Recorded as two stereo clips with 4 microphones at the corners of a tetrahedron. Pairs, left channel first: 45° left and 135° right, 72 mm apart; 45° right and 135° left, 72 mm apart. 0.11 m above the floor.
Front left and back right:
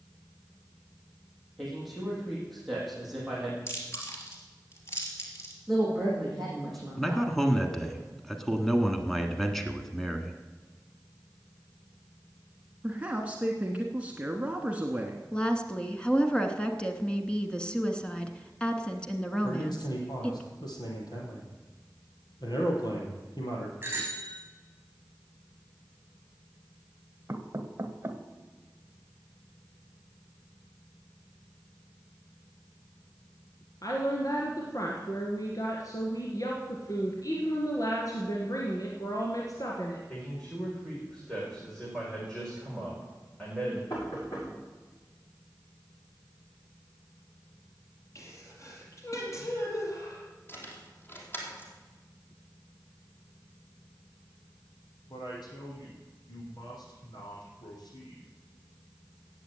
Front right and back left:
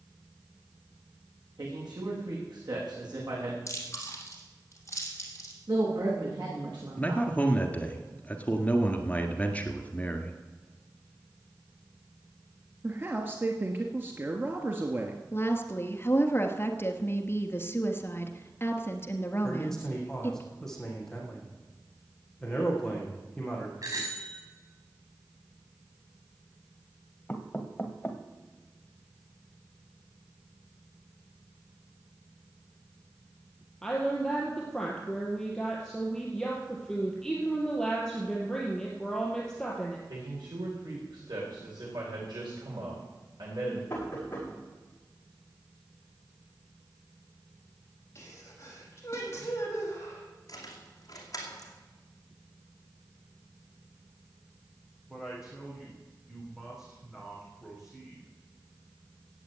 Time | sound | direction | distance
1.6 | a man speaking | 135° left | 5.5 m
3.7 | chewing | straight ahead | 3.5 m
5.7 | a woman speaking | 130° left | 8 m
7.0 | a man speaking | 35° right | 1.5 m
12.8 | a man speaking | 170° left | 1.3 m
15.3 | a woman speaking | 20° right | 1.3 m
19.4 | a man speaking | 40° left | 4 m
23.8 | a bicycle bell | 165° left | 6 m
27.3 | knocking | 100° right | 1.1 m
33.8 | a woman speaking | 35° left | 2.0 m
40.1 | a man speaking | 130° left | 9 m
43.9 | knocking | 10° left | 9.5 m
48.1 | a sneeze | 5° left | 4.5 m
50.5 | keys jangling | 10° right | 3 m
55.1 | a woman speaking | 50° left | 5.5 m